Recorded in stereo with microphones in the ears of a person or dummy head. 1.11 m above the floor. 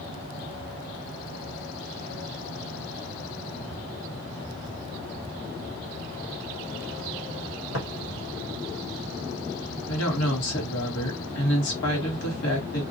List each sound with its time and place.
7.7 s tapping: 75° left (ahead or behind), 1.4 m
9.9 s a woman speaking: 80° left, 1.3 m